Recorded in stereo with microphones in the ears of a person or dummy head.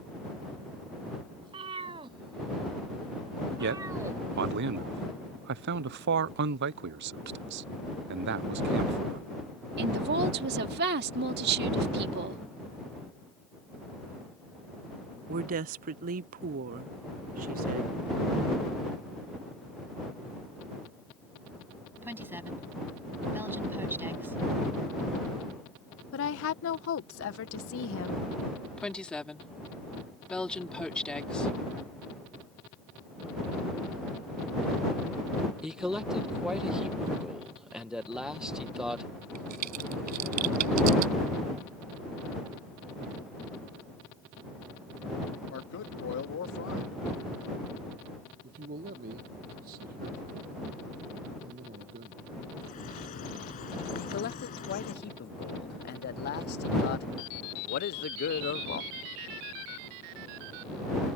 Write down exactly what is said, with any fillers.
Yet, oddly enough, I found a far unlikelier substance, and that was camphor. In the vault was a vast multitude of people. We're desperately poor, she said. twenty-seven. Belgian poached eggs. But I had no hopes ever to see him. twenty-seven. Belgian poached eggs. He collected quite a heap of gold, and at last he thought, are good, broiled or fried? If you will let me, he collected quite a heap of gold, and at last he thought, what is the good of all?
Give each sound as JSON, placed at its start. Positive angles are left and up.
{"t": 1.4, "sound": "a cat meowing", "side_deg": -30}
{"t": 3.6, "sound": "a man speaking", "side_deg": -55}
{"t": 9.8, "sound": "a woman speaking", "side_deg": -60}
{"t": 15.3, "sound": "a woman speaking", "side_deg": -40}
{"t": 22.0, "sound": "a woman speaking", "side_deg": -15}
{"t": 26.1, "sound": "a woman speaking", "side_deg": 75}
{"t": 28.8, "sound": "a woman speaking", "side_deg": 5}
{"t": 35.6, "sound": "a man speaking", "side_deg": -5}
{"t": 39.4, "sound": "a crack", "side_deg": -50}
{"t": 45.5, "sound": "a man speaking", "side_deg": 65}
{"t": 48.4, "sound": "a man speaking", "side_deg": -55}
{"t": 52.6, "sound": "a bird", "side_deg": 45}
{"t": 54.0, "sound": "a man speaking", "side_deg": 55}